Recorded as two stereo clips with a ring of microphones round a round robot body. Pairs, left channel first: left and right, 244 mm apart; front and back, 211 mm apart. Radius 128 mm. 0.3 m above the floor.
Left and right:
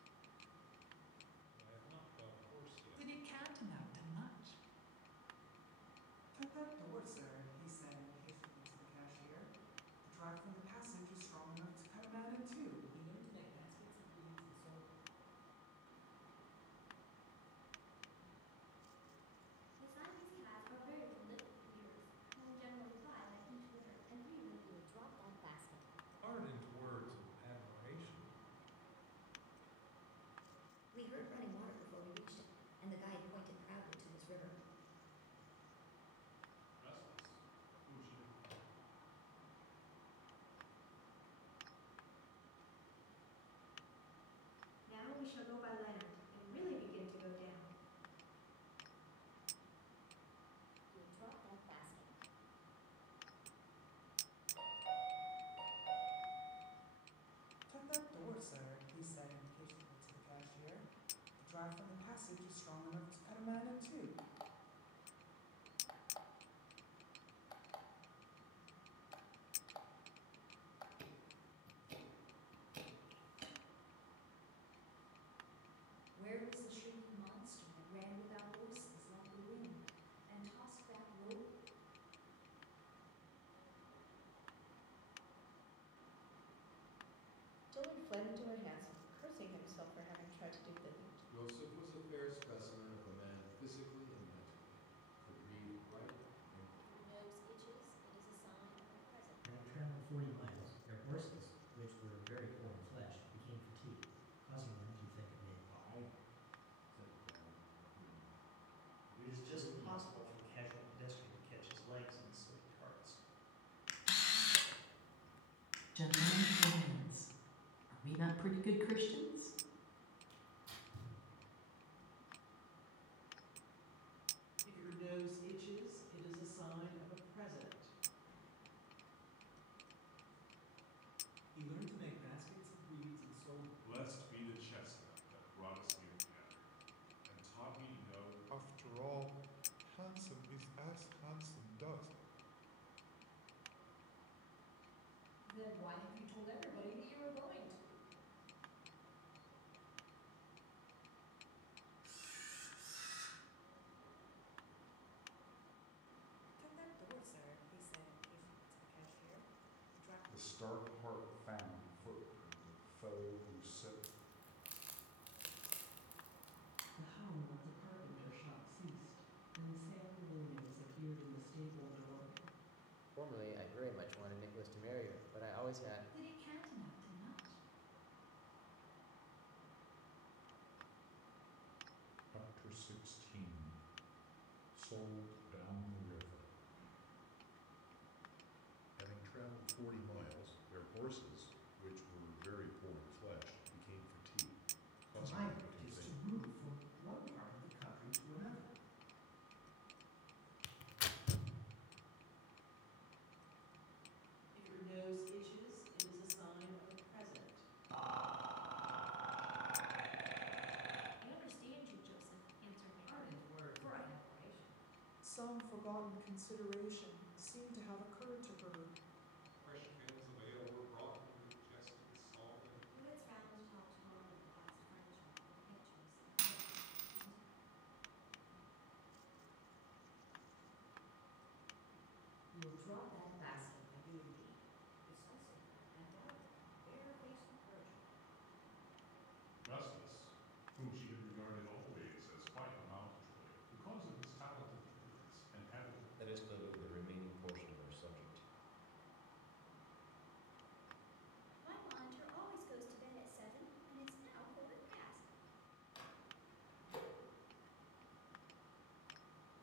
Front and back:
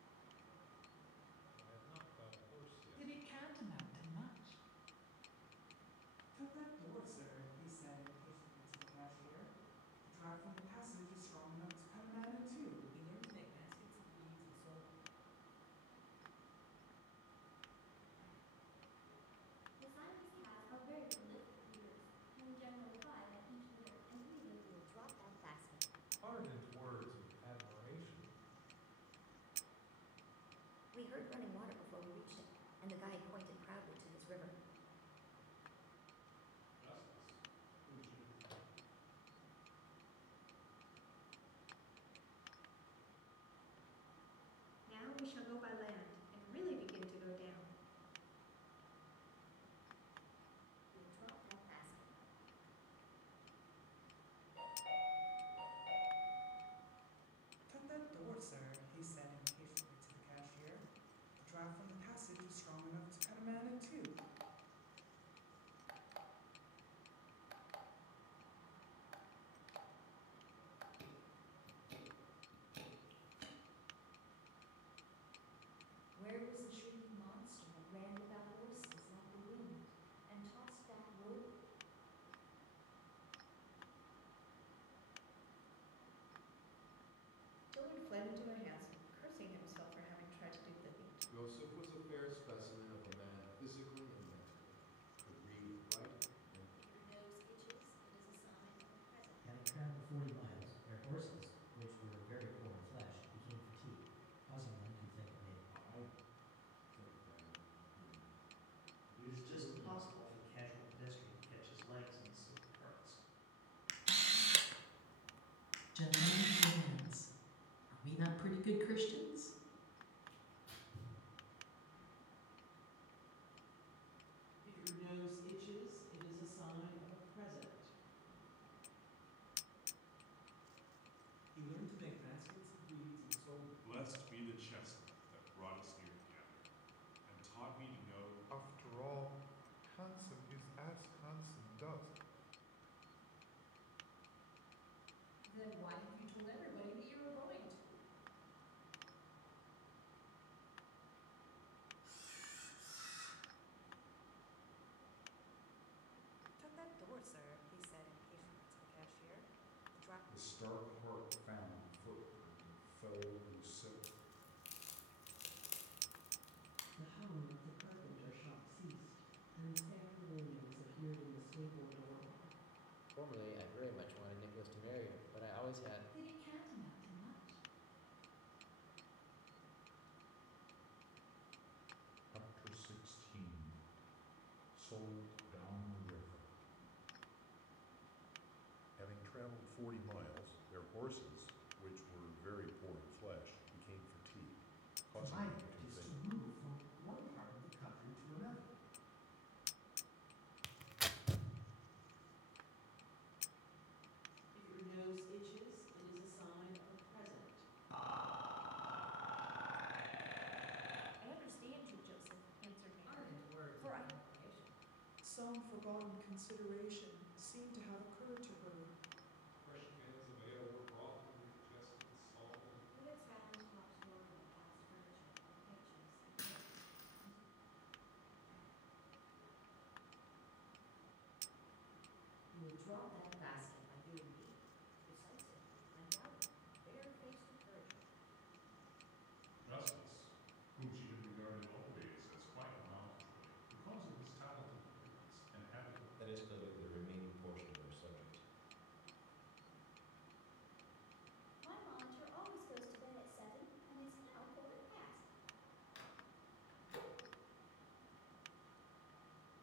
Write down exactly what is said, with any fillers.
I have not got a horse yet. Then it can't amount to much. At that door, sir, he said, hastening to the cashier. The track from the passage is strong enough to cut a man in two. We learned to make baskets of leaves and soil. The science cats are very prolific readers, and generally fly at each river and even will drop that basket. Ardent words of admiration. We heard running water before we reached it, and the guide pointed proudly to this river. Justice, Uji. Now we shall go by land and really begin to go down. You'll drop that basket. Tuck that door, sir, he said impatiently to the cashier. The draft from the passage is strong enough to cut a man in two. Where was the shrieking monster that ran without voices like the wind and tossed that rope? Dillard fled into a hansom, cursing himself for having tried to do the feat. Joseph was a fair specimen of the man physically and mentally. Could read, write, and your nose itches, it is a sign of the present. Having traveled forty miles, their horses, which were very poor in flesh, became fatigued, causing them to think of me. It is just impossible for a casual pedestrian to catch his legs in the silky carts. Gentlemen and friends, are we not pretty good Christians? If your nose itches, it is a sign of a present. He learned to make baskets of weeds and sold. Blessed be the chestnut that brought us here together, and taught me to know. After all, handsome is as handsome does. Then why have you told everybody that you were going to? Cut that door, sir, he said impatiently to the cashier. The, the stark heart found footprint of foe who said. The hum of the carpenter shop ceased, and the sound of wings appeared in the stable door. Formerly, I very much wanted Nicholas to marry her, but I always had. But it can't amount to much. Chapter sixteen. Sold down the river. Having traveled forty miles, their horses, which were very poor in flesh, became fatigued. My work is to move from one part of the country to another. If your nose itches, it is a sign of a present. I understand you, Joseph, answered Ardent word for admiration. Some forgotten consideration seemed to have occurred to her. Fresh pans of ale were brought from the chest and salt. And it's round and not tomorrow. You'll drop that basket, my dear indeed. Decisive and valid. Bare-faced encouragement. Augustus, whom she had regarded always as quite a mountain because of his talented appearance and habit. That is the, the remaining portion of our subject. My monitor always goes to bed at seven, and it's now quarter past.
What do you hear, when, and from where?
1.5 s a man speaking: 75° right, 1.3 m
3.0 s a woman speaking: 85° right, 1.8 m
6.3 s a woman speaking: 100° right, 3.5 m
12.9 s a man speaking: 155° left, 2 m
19.8 s a woman speaking: 140° right, 5 m
24.6 s a woman speaking: 80° right, 1.0 m
26.2 s a man speaking: 110° right, 1.7 m
30.9 s a woman speaking: 110° left, 1.3 m
36.7 s a man speaking: 95° right, 4.5 m
38.4 s a microwave: 55° left, 0.8 m
44.9 s a woman speaking: 95° left, 3.5 m
50.9 s a woman speaking: 155° right, 1.7 m
54.5 s a chime: 70° right, 3 m
57.7 s a woman speaking: 155° left, 1.6 m
64.2 s an alarm clock: 160° left, 0.8 m
71.0 s ticking: 145° right, 1.2 m
76.2 s a woman speaking: 100° right, 1.7 m
87.7 s a woman speaking: 155° right, 1.7 m
91.3 s a man speaking: 85° left, 2.5 m
96.8 s a woman speaking: 20° right, 1.5 m
99.4 s a man speaking: 115° right, 5 m
105.7 s a man speaking: 115° right, 3 m
109.2 s a man speaking: 85° right, 5 m
113.9 s a camera shutter: 120° left, 0.8 m
116.0 s a woman speaking: 10° left, 2 m
120.3 s tearing paper: 85° right, 4 m
124.6 s a woman speaking: 90° right, 3.5 m
131.6 s a man speaking: 130° right, 4.5 m
133.8 s a man speaking: 90° left, 3.5 m
138.5 s a man speaking: 75° right, 1.0 m
145.5 s a woman speaking: 35° left, 3 m
152.0 s a camera shutter: 100° right, 4.5 m
156.6 s a woman speaking: 95° left, 1.2 m
160.3 s a man speaking: 5° left, 1.7 m
164.0 s a crack: 10° right, 0.8 m
167.0 s a woman speaking: 135° right, 3.5 m
173.2 s a man speaking: 30° right, 0.9 m
176.1 s a woman speaking: 90° right, 3.5 m
182.3 s a man speaking: 95° right, 1.0 m
189.0 s a man speaking: 75° left, 1.1 m
195.1 s a man speaking: 130° right, 5.5 m
200.6 s tearing paper: 90° left, 0.5 m
204.5 s a woman speaking: 80° right, 4 m
207.9 s a rattle: 45° right, 1.3 m
211.2 s a woman speaking: 100° left, 2 m
213.1 s a man speaking: 35° left, 4 m
215.2 s a woman speaking: 165° left, 1.5 m
219.7 s a man speaking: 60° right, 2.5 m
222.9 s a woman speaking: 90° right, 3 m
226.4 s a dropped coin: 75° right, 0.5 m
232.5 s a woman speaking: 40° left, 3 m
233.9 s a man speaking: 80° left, 1.5 m
239.6 s a man speaking: 175° left, 2 m
246.2 s a man speaking: 135° right, 1.5 m
251.6 s a woman speaking: 65° right, 1.9 m
255.9 s a microwave: 20° left, 1.6 m